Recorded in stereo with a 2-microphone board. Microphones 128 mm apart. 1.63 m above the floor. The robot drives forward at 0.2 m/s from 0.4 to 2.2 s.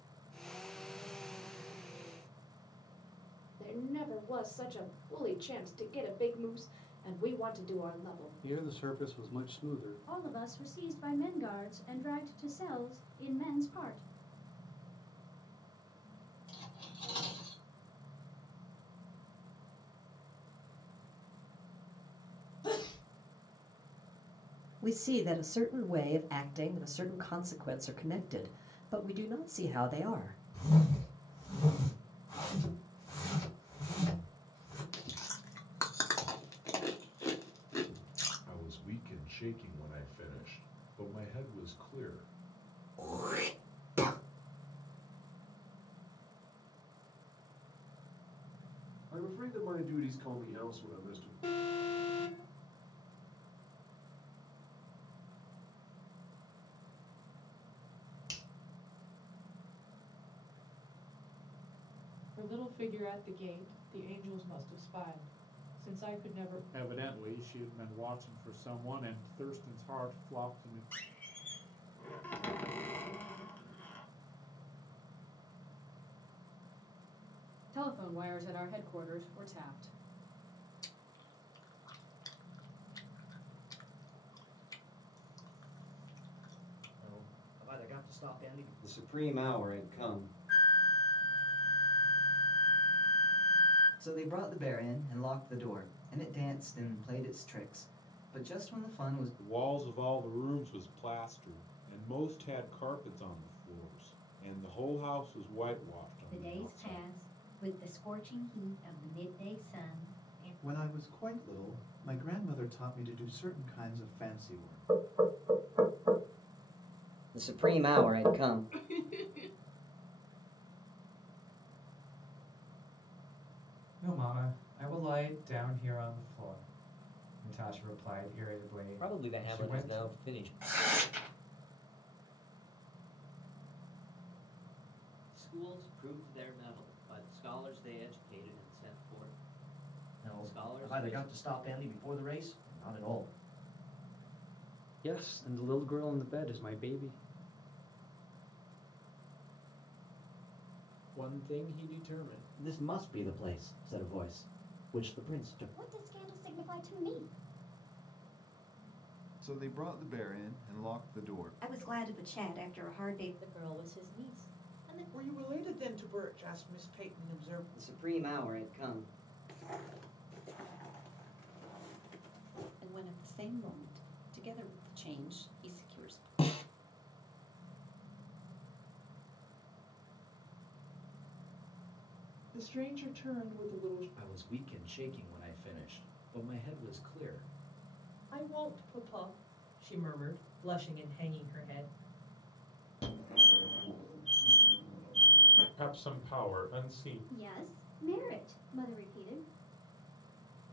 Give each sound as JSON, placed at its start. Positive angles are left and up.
{"t": 3.6, "sound": "a woman speaking", "side_deg": 35, "distance_m": 1.4}
{"t": 8.4, "sound": "a man speaking", "side_deg": 40, "distance_m": 0.6}
{"t": 10.1, "sound": "a woman speaking", "side_deg": 25, "distance_m": 1.1}
{"t": 16.5, "sound": "cutlery clinking", "side_deg": 40, "distance_m": 1.8}
{"t": 22.6, "sound": "a sneeze", "side_deg": 35, "distance_m": 0.6}
{"t": 24.8, "sound": "a man speaking", "side_deg": -25, "distance_m": 0.7}
{"t": 30.5, "sound": "a whoosh", "side_deg": 25, "distance_m": 2.0}
{"t": 34.9, "sound": "chewing", "side_deg": 25, "distance_m": 0.6}
{"t": 38.5, "sound": "a man speaking", "side_deg": 20, "distance_m": 1.5}
{"t": 43.0, "sound": "throat clearing", "side_deg": -20, "distance_m": 0.8}
{"t": 49.1, "sound": "a man speaking", "side_deg": -40, "distance_m": 1.4}
{"t": 51.4, "sound": "an alarm", "side_deg": 40, "distance_m": 1.4}
{"t": 58.3, "sound": "a finger snap", "side_deg": -30, "distance_m": 0.8}
{"t": 62.4, "sound": "a woman speaking", "side_deg": -60, "distance_m": 1.2}
{"t": 66.7, "sound": "a man speaking", "side_deg": -25, "distance_m": 0.5}
{"t": 70.9, "sound": "a squeak", "side_deg": 15, "distance_m": 0.6}
{"t": 77.7, "sound": "a woman speaking", "side_deg": -30, "distance_m": 1.0}
{"t": 80.8, "sound": "chewing", "side_deg": 30, "distance_m": 0.5}
{"t": 87.0, "sound": "a man speaking", "side_deg": -80, "distance_m": 1.0}
{"t": 88.8, "sound": "a man speaking", "side_deg": 60, "distance_m": 1.3}
{"t": 90.5, "sound": "a flute", "side_deg": 0, "distance_m": 0.8}
{"t": 94.0, "sound": "a man speaking", "side_deg": 10, "distance_m": 1.6}
{"t": 99.4, "sound": "a man speaking", "side_deg": 60, "distance_m": 0.7}
{"t": 106.3, "sound": "a woman speaking", "side_deg": 10, "distance_m": 1.5}
{"t": 110.6, "sound": "a man speaking", "side_deg": 15, "distance_m": 1.4}
{"t": 114.9, "sound": "knocking", "side_deg": -35, "distance_m": 0.7}
{"t": 117.3, "sound": "a man speaking", "side_deg": -45, "distance_m": 0.6}
{"t": 118.7, "sound": "laughter", "side_deg": 80, "distance_m": 1.4}
{"t": 124.0, "sound": "a man speaking", "side_deg": -60, "distance_m": 1.6}
{"t": 129.0, "sound": "a man speaking", "side_deg": 50, "distance_m": 0.6}
{"t": 130.6, "sound": "tearing paper", "side_deg": -15, "distance_m": 0.9}
{"t": 135.3, "sound": "a man speaking", "side_deg": -60, "distance_m": 1.1}
{"t": 140.2, "sound": "a man speaking", "side_deg": 25, "distance_m": 1.9}
{"t": 145.0, "sound": "a man speaking", "side_deg": 15, "distance_m": 0.7}
{"t": 151.2, "sound": "a man speaking", "side_deg": 50, "distance_m": 0.7}
{"t": 152.6, "sound": "a man speaking", "side_deg": 45, "distance_m": 0.5}
{"t": 155.8, "sound": "a woman speaking", "side_deg": -30, "distance_m": 0.6}
{"t": 159.4, "sound": "a man speaking", "side_deg": -10, "distance_m": 0.5}
{"t": 161.6, "sound": "a woman speaking", "side_deg": 10, "distance_m": 1.3}
{"t": 163.4, "sound": "a woman speaking", "side_deg": -50, "distance_m": 0.6}
{"t": 165.1, "sound": "a woman speaking", "side_deg": -45, "distance_m": 0.7}
{"t": 167.7, "sound": "a man speaking", "side_deg": -75, "distance_m": 0.9}
{"t": 169.5, "sound": "footsteps", "side_deg": -5, "distance_m": 1.6}
{"t": 172.8, "sound": "a woman speaking", "side_deg": -50, "distance_m": 0.7}
{"t": 176.4, "sound": "a snare drum", "side_deg": 50, "distance_m": 0.7}
{"t": 182.5, "sound": "a woman speaking", "side_deg": -50, "distance_m": 0.8}
{"t": 184.2, "sound": "a man speaking", "side_deg": -55, "distance_m": 1.3}
{"t": 188.3, "sound": "a woman speaking", "side_deg": 30, "distance_m": 1.8}
{"t": 193.0, "sound": "a fire alarm", "side_deg": 50, "distance_m": 1.4}
{"t": 195.8, "sound": "a man speaking", "side_deg": 45, "distance_m": 1.0}
{"t": 197.3, "sound": "a woman speaking", "side_deg": 30, "distance_m": 1.5}